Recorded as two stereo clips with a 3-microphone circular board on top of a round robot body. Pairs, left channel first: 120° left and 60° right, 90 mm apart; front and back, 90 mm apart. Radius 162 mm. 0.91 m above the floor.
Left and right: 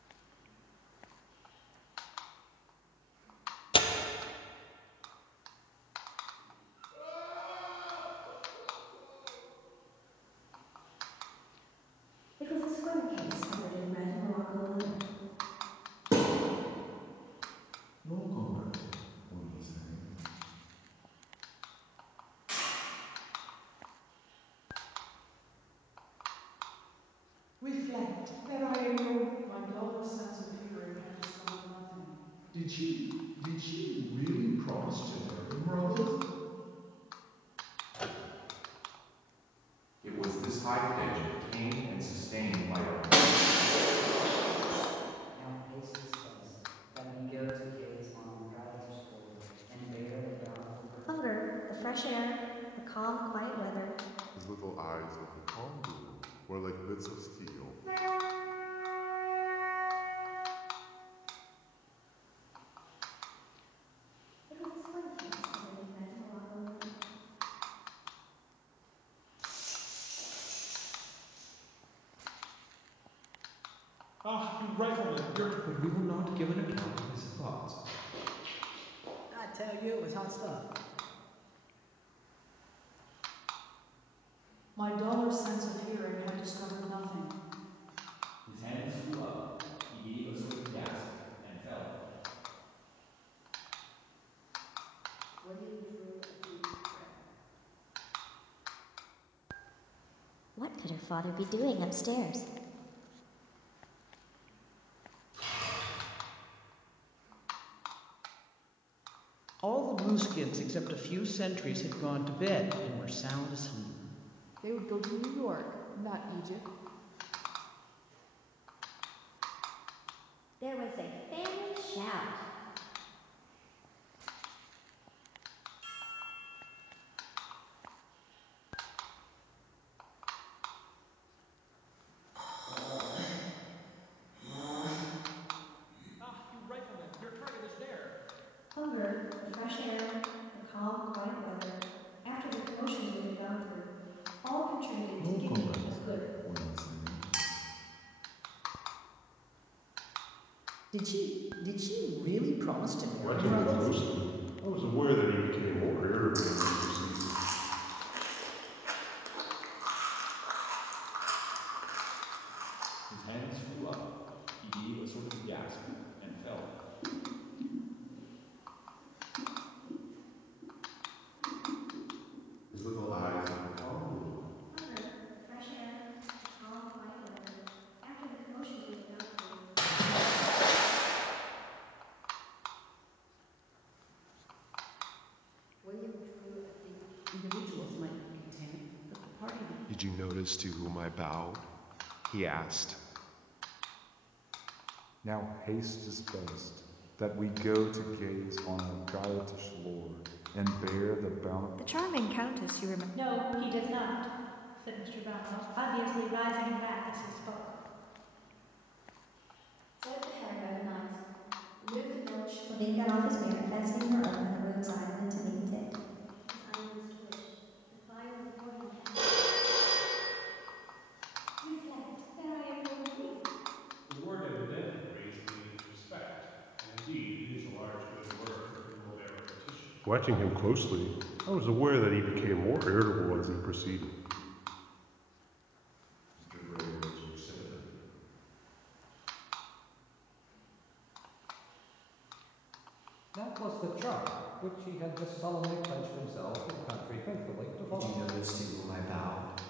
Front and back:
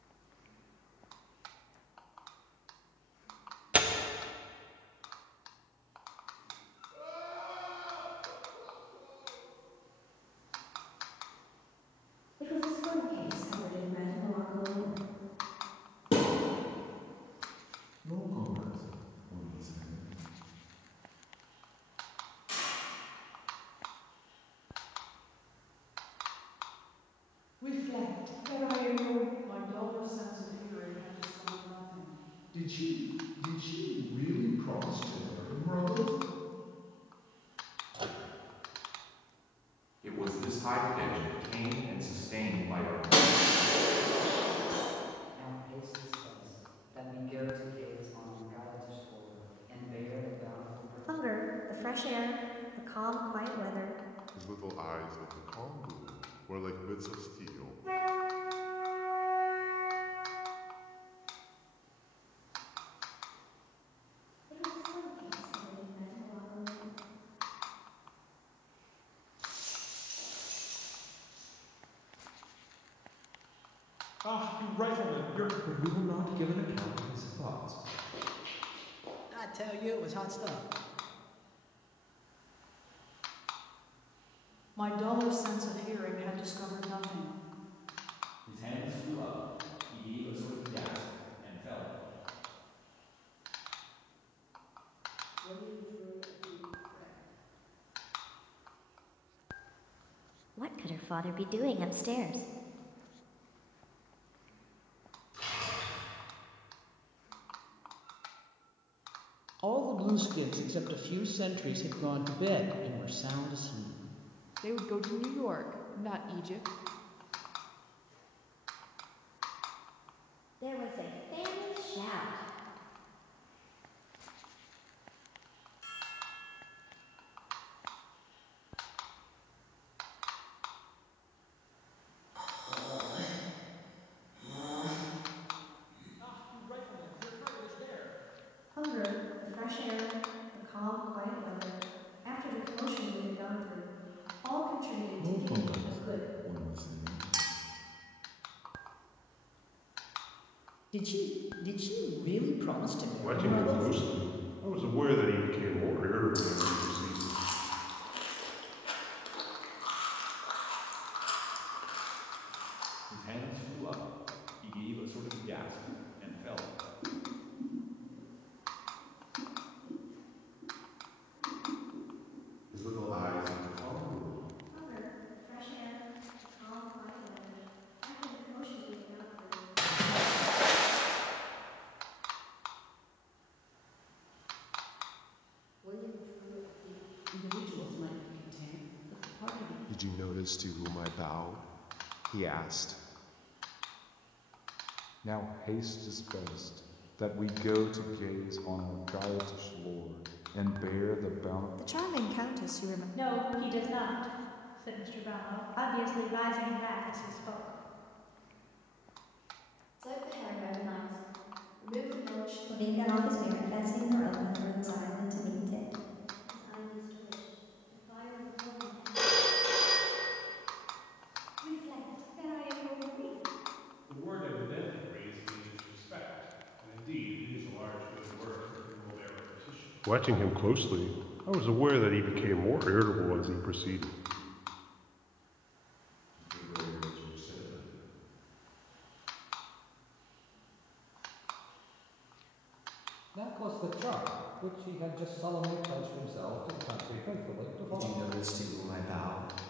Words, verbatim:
It was a square case covered in red Morocco linen. No comfort, what was saying. Reflect that I am your... My duller sense of hearing had discovered nothing. Did she, did she really promise to hurt him, Robert? It was this high pitch of pain and sustained by our Now pace the space, let me go to Kate's arm guided to shoulder, and bear the bountiful breath. Hunger, the fresh air, the calm, quiet weather. His little eyes of the calm blue were like bits of steel. It was a square case covered in red Morocco linen. Ah, you rifleman, you're... But we were not given account of his thoughts. I tell you, it was hot stuff. My duller sense of hearing had discovered nothing. His hands flew up. He gave a sort of gasp and fell. William drew a deep breath. What could her father be doing upstairs? All the blueskins except a few sentries had gone to bed and were sound asleep. They would go to New York, not Egypt. There was a family shout. Ah, you rifleman, your target is there. Hunger, the fresh air, the calm, quiet weather. After the commotion we had gone through, all contributed to giving it a good... Did she, did she really promise to marry him? I was aware that he became more irritable as he proceeded. His hands flew up. He gave a sort of gasp and fell. His little eyes of the calm blue. Hunger, the fresh air, the calm, quiet weather. After the commotion we had gone through. William drew a deep... Individuals might be content, but the party... Did you notice to whom I bowed? He asked. Now haste is best, that we go to gaze on our guileless lord, and bear the bountiful... The charming countess, you remember... No, he does not, said Mister Brownlow, obviously rising in wrath as he spoke. Said the Harry of the Knights, remove the brooch. Levine got off his mare and fastening her open threw the bridle into maiden tent. His eyelids twitched. The fire was more than half. Reflect that I am your wife. The word evidently raised David's respect, and indeed it is a large good word and will bear repetition. Watching him closely, I was aware that he became more irritable as he proceeded. Mister Gray rose with sympathy. That was the charge which he had just solemnly pledged himself to the country faithfully to follow. Did you notice to whom I bowed?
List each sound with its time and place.
3.7 s tearing paper: 105° left, 0.6 m
6.9 s crying: 130° left, 1.4 m
12.4 s a woman speaking: 45° left, 2.5 m
16.1 s a thud: 5° right, 1.4 m
18.0 s a man speaking: 135° left, 1.8 m
22.5 s a dropped coin: 20° left, 3 m
27.6 s a woman speaking: 15° right, 1.9 m
29.4 s a woman speaking: 110° right, 1.8 m
32.5 s a man speaking: 25° right, 2.5 m
37.9 s a microwave: 160° right, 0.6 m
40.0 s a man speaking: 105° right, 2.5 m
43.1 s breaking glass: 20° left, 2.5 m
45.3 s a man speaking: 105° right, 3 m
51.1 s a woman speaking: 135° left, 1.1 m
54.4 s a man speaking: 80° left, 0.9 m
57.8 s a flute: 115° right, 0.8 m
64.5 s a woman speaking: 30° left, 1.9 m
69.4 s a rattle: 145° right, 1.4 m
74.2 s a man speaking: 45° right, 1.3 m
75.7 s a man speaking: 140° right, 1.0 m
77.8 s running footsteps: 75° right, 3 m; by 79.2 s 45° right, 1.8 m
79.3 s a man speaking: 90° right, 1.0 m
84.8 s a woman speaking: 100° right, 1.4 m
88.5 s a man speaking: 80° right, 2.5 m
95.4 s a woman speaking: 15° left, 2.5 m
100.6 s a woman speaking: 115° left, 0.6 m
105.3 s a splash: 80° right, 2.5 m
109.6 s a woman speaking: 160° right, 0.7 m
114.6 s a woman speaking: 95° right, 0.6 m
120.6 s a woman speaking: 45° left, 0.8 m
125.8 s a chime: 60° right, 1.5 m
132.3 s breathing: 120° right, 3.5 m
136.2 s a man speaking: 45° left, 1.1 m
138.8 s a woman speaking: 125° left, 1.8 m
145.2 s a man speaking: 170° left, 0.9 m
147.3 s a clink: 135° right, 0.6 m
150.9 s a man speaking: 10° right, 1.0 m
153.2 s a man speaking: 100° left, 1.4 m
156.3 s chewing: straight ahead, 1.0 m
163.1 s a man speaking: 110° left, 1.3 m
165.9 s boiling: 140° right, 1.5 m
172.7 s a man speaking: 130° left, 1.3 m
174.7 s a woman speaking: 30° right, 3.5 m
179.8 s a splash: 90° left, 1.5 m
185.8 s a woman speaking: 160° right, 1.6 m
187.3 s a woman speaking: 5° right, 1.1 m
189.9 s a man speaking: 15° left, 0.5 m
195.2 s a man speaking: 15° right, 0.7 m
201.8 s a woman speaking: 50° left, 0.5 m
203.2 s a woman speaking: 45° right, 1.7 m
210.0 s a woman speaking: 80° right, 3.5 m
212.7 s a woman speaking: 15° right, 1.9 m
216.5 s a woman speaking: 10° left, 3.5 m
219.1 s a phone ringing: 85° right, 0.8 m
221.6 s a woman speaking: 105° left, 2 m
224.1 s a man speaking: 80° left, 2 m
230.1 s a man speaking: 110° right, 0.5 m
236.4 s a man speaking: straight ahead, 3 m
243.3 s a man speaking: 165° right, 0.9 m
247.9 s a man speaking: 120° right, 1.3 m